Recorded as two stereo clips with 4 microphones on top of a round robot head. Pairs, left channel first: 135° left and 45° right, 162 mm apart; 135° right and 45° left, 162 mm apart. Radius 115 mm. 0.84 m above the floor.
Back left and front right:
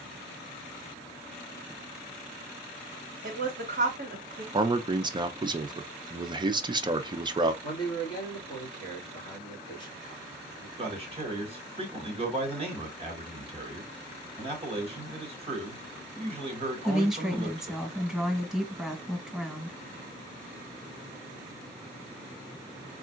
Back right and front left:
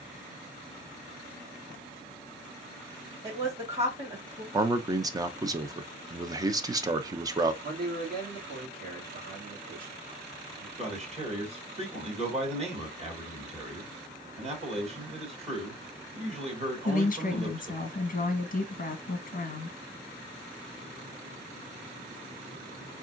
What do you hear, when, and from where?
3.2 s a woman speaking: 10° right, 1.3 m
4.5 s a man speaking: 5° right, 0.6 m
7.6 s a man speaking: 75° left, 1.9 m
10.8 s a man speaking: straight ahead, 1.6 m
16.9 s a woman speaking: 130° right, 1.0 m